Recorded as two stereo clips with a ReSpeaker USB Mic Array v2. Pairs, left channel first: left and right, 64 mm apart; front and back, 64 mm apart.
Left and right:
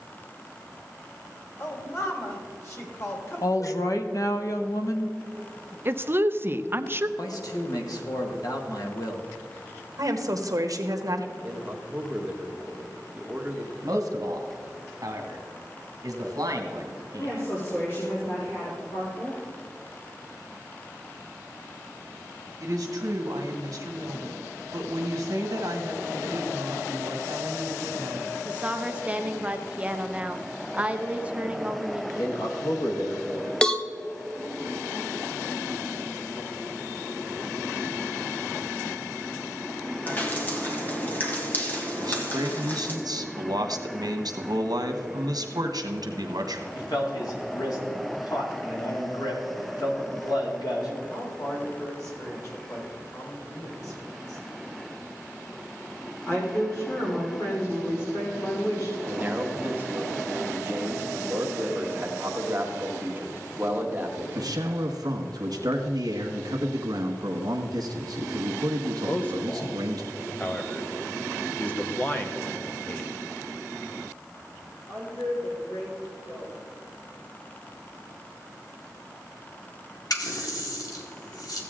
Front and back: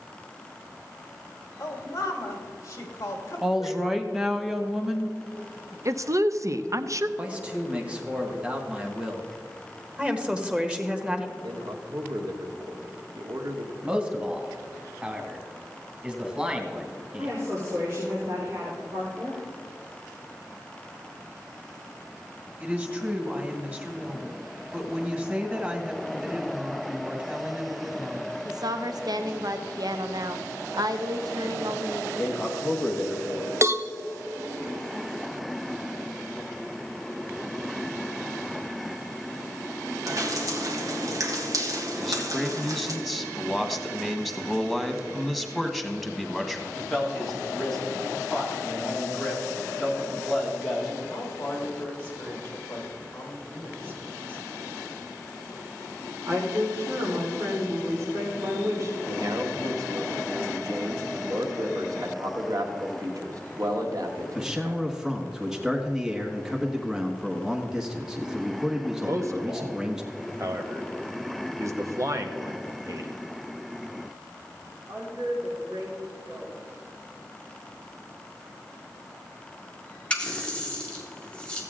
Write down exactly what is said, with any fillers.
Oh, Mama, she called completely. All's right now, young woman? It's Lucy, I'm sure. Twice two makes four without my will. I am so sorry she has not. In October, the order that... Most of all, however, is the flying one. I am so sorry she has not had a partner. It is true I am Mister Woman, but when you say that I have completed nothing, you are telling me the truth. I saw her standing by the piano now, idly turning over the keys. In October, therefore. Was it great nuisance, the loss that maims the whole life, a misfortune to be much. He felt his wrist caught in an old grip, felt the blood gushing. How far did your spiritual pleasure come? I feel sure my friends will respect my wish. The narrow peninsula of James Lord Rivers had topographical features well adapted. A shower of frogs which darkened the air and covered the ground for a long distance. The reported result of a recent range. However, is the flying one. Under the great dome.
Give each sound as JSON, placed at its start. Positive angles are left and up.
{"t": 1.6, "sound": "a woman speaking", "azimuth_deg": 45, "distance_m": 2.0}
{"t": 3.4, "sound": "a woman speaking", "azimuth_deg": 95, "distance_m": 0.9}
{"t": 5.8, "sound": "a woman speaking", "azimuth_deg": -140, "distance_m": 0.6}
{"t": 7.2, "sound": "a man speaking", "azimuth_deg": 110, "distance_m": 1.6}
{"t": 10.0, "sound": "a woman speaking", "azimuth_deg": -105, "distance_m": 1.2}
{"t": 11.4, "sound": "a man speaking", "azimuth_deg": -160, "distance_m": 1.5}
{"t": 13.8, "sound": "a man speaking", "azimuth_deg": -110, "distance_m": 1.8}
{"t": 17.2, "sound": "a woman speaking", "azimuth_deg": 135, "distance_m": 3.0}
{"t": 22.6, "sound": "a woman speaking", "azimuth_deg": -115, "distance_m": 1.8}
{"t": 28.4, "sound": "a woman speaking", "azimuth_deg": -160, "distance_m": 0.7}
{"t": 32.1, "sound": "a man speaking", "azimuth_deg": 80, "distance_m": 1.6}
{"t": 33.6, "sound": "a cowbell", "azimuth_deg": 165, "distance_m": 0.6}
{"t": 40.1, "sound": "dripping", "azimuth_deg": 150, "distance_m": 1.8}
{"t": 42.0, "sound": "a man speaking", "azimuth_deg": -90, "distance_m": 1.2}
{"t": 46.7, "sound": "a man speaking", "azimuth_deg": 85, "distance_m": 2.5}
{"t": 51.1, "sound": "a man speaking", "azimuth_deg": 60, "distance_m": 4.5}
{"t": 56.3, "sound": "a woman speaking", "azimuth_deg": 135, "distance_m": 3.5}
{"t": 59.1, "sound": "a man speaking", "azimuth_deg": -150, "distance_m": 1.4}
{"t": 64.3, "sound": "a man speaking", "azimuth_deg": -95, "distance_m": 1.4}
{"t": 69.0, "sound": "a man speaking", "azimuth_deg": 150, "distance_m": 1.0}
{"t": 74.9, "sound": "a woman speaking", "azimuth_deg": 120, "distance_m": 5.0}
{"t": 80.1, "sound": "a running tap", "azimuth_deg": 75, "distance_m": 1.8}